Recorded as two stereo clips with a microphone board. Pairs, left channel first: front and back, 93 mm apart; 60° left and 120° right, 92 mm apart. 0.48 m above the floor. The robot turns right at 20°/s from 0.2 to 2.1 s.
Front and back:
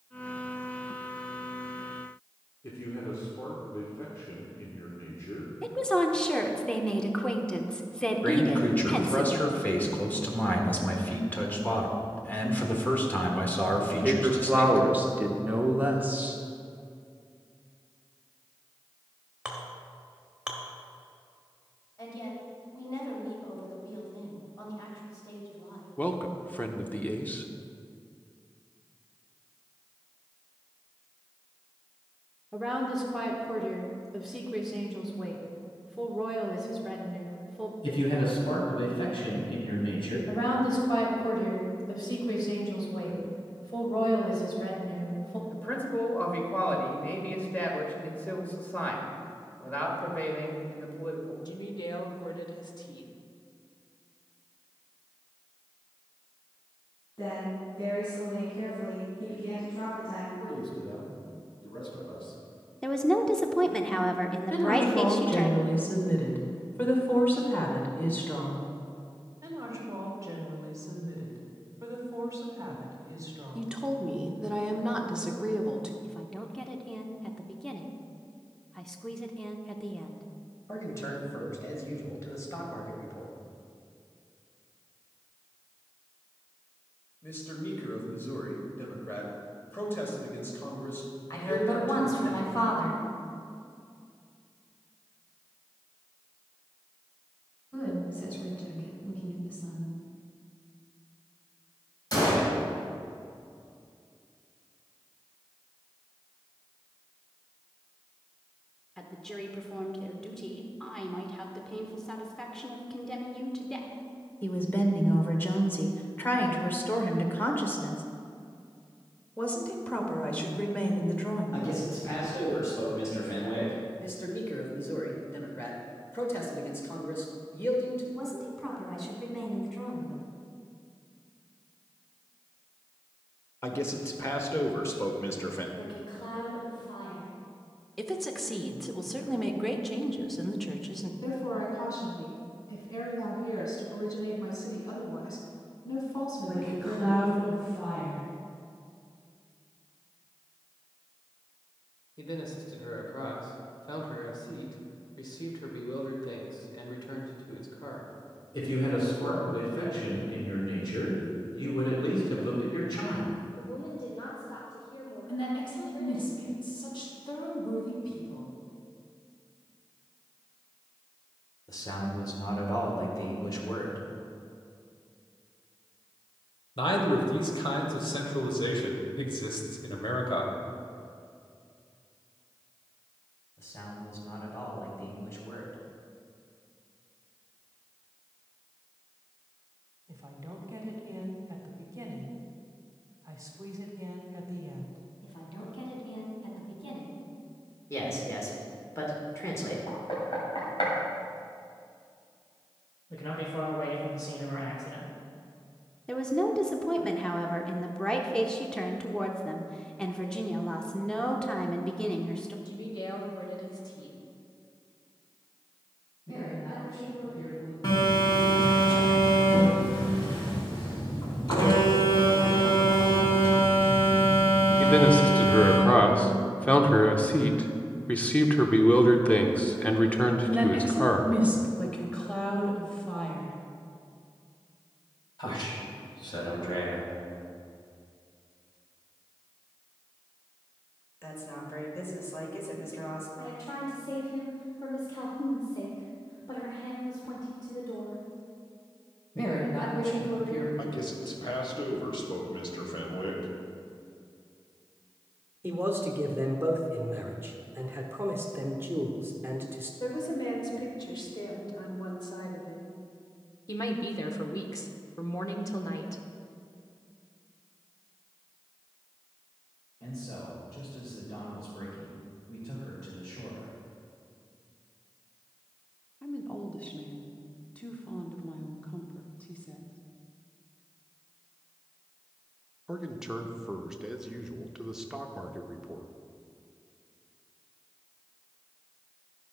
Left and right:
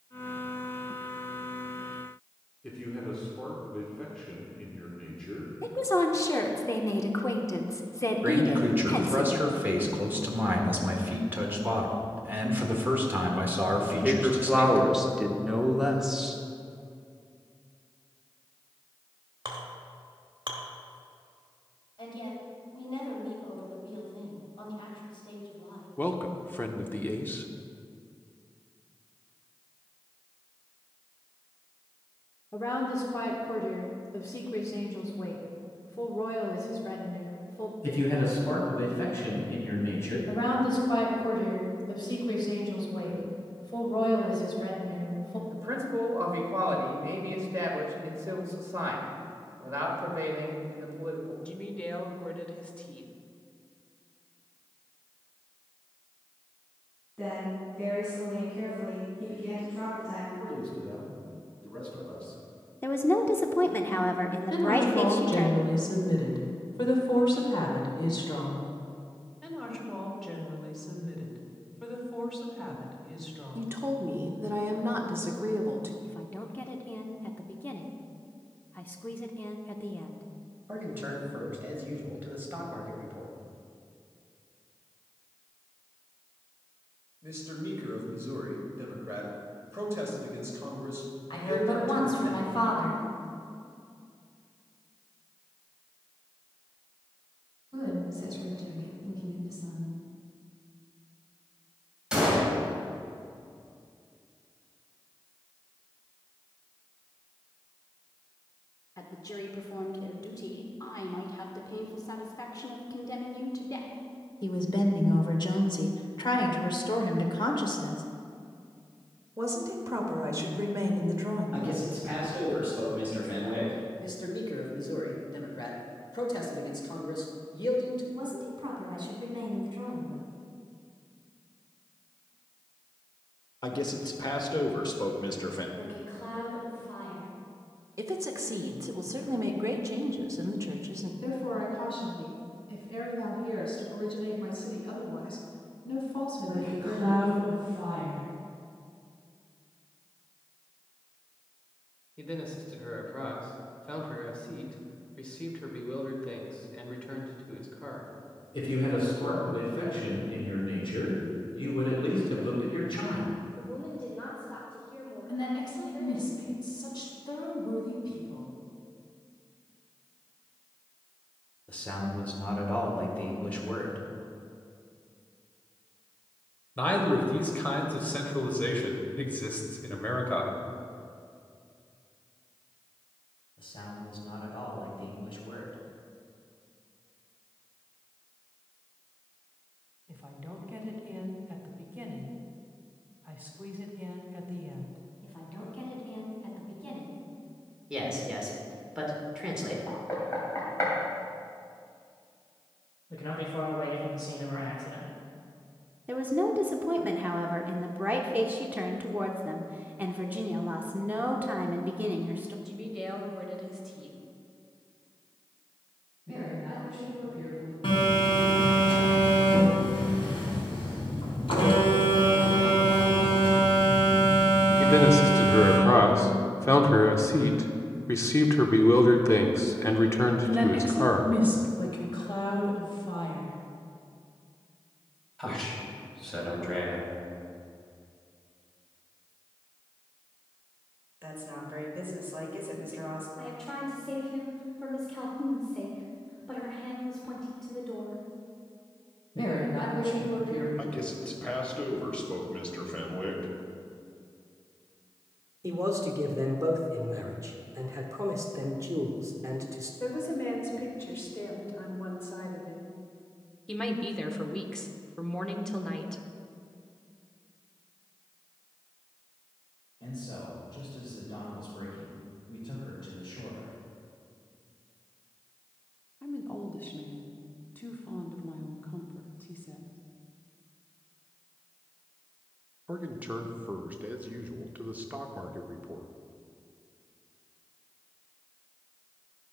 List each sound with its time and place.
2.6 s a man speaking: 15° right, 1.2 m
5.6 s a woman speaking: 75° left, 0.8 m
8.2 s a man speaking: 65° right, 1.3 m
13.8 s a woman speaking: 165° left, 0.9 m
19.4 s a clink: 100° right, 1.2 m
22.0 s a woman speaking: 45° left, 2.5 m
26.0 s a woman speaking: 35° left, 0.7 m
32.5 s a woman speaking: 90° left, 1.0 m
37.8 s a man speaking: straight ahead, 3 m
40.3 s a woman speaking: 30° left, 2.5 m
45.5 s a man speaking: 70° right, 1.6 m
51.5 s a woman speaking: 10° right, 1.1 m
57.2 s a woman speaking: 30° right, 3.5 m
60.3 s a man speaking: 15° right, 3 m
62.8 s a woman speaking: 70° left, 0.7 m
64.5 s a woman speaking: 60° left, 1.6 m
69.4 s a woman speaking: 145° left, 1.7 m
73.5 s a woman speaking: 110° right, 1.0 m
76.0 s a woman speaking: 75° left, 0.7 m
80.7 s a man speaking: 55° right, 2 m
87.2 s a man speaking: 65° right, 2 m
91.3 s a woman speaking: 45° left, 2.5 m
97.7 s a woman speaking: 75° right, 3.5 m
102.1 s a gunshot: 40° right, 3 m
109.0 s a woman speaking: 80° left, 1.0 m
114.4 s a woman speaking: 60° left, 1.2 m
119.4 s a woman speaking: 70° right, 1.3 m
121.5 s a man speaking: 50° right, 3 m
124.0 s a man speaking: 55° left, 1.8 m
128.2 s a woman speaking: 85° right, 3 m
133.6 s a man speaking: 50° left, 1.2 m
135.8 s a woman speaking: straight ahead, 1.7 m
138.0 s a woman speaking: 90° right, 0.9 m
141.2 s a woman speaking: 45° left, 4 m
146.5 s a woman speaking: 90° right, 2.5 m
152.2 s a man speaking: 15° right, 1.4 m
158.5 s a man speaking: 35° left, 4 m
163.6 s a woman speaking: 5° right, 1.3 m
165.3 s a woman speaking: 25° left, 3.5 m
171.7 s a man speaking: 5° right, 1.7 m
176.8 s a man speaking: 10° right, 1.5 m
183.6 s a man speaking: 55° left, 2.5 m
190.1 s a woman speaking: straight behind, 1.4 m
195.2 s a woman speaking: 10° right, 3 m
197.9 s a man speaking: 45° right, 1.7 m
199.9 s knocking: 5° left, 2.5 m
203.1 s a man speaking: 35° left, 1.5 m
206.1 s a woman speaking: 75° right, 0.8 m
212.7 s a woman speaking: 35° right, 2 m
216.3 s a man speaking: 40° right, 3 m
217.8 s a phone buzzing: 40° left, 3 m
224.8 s a man speaking: 55° left, 0.8 m
230.4 s a woman speaking: 145° right, 1.2 m
231.8 s a woman speaking: 75° left, 1.9 m
235.4 s a man speaking: 25° right, 3 m
241.2 s a woman speaking: 55° right, 2 m
243.4 s a woman speaking: 20° right, 1.2 m
249.3 s a man speaking: 50° left, 1.7 m
250.8 s a man speaking: 15° right, 1.7 m
255.6 s a man speaking: 140° right, 1.2 m
260.0 s a woman speaking: 5° left, 1.9 m
263.7 s a woman speaking: 20° right, 0.9 m
270.0 s a man speaking: 45° left, 2 m
276.2 s a woman speaking: 45° left, 0.8 m
282.9 s a man speaking: 110° right, 0.7 m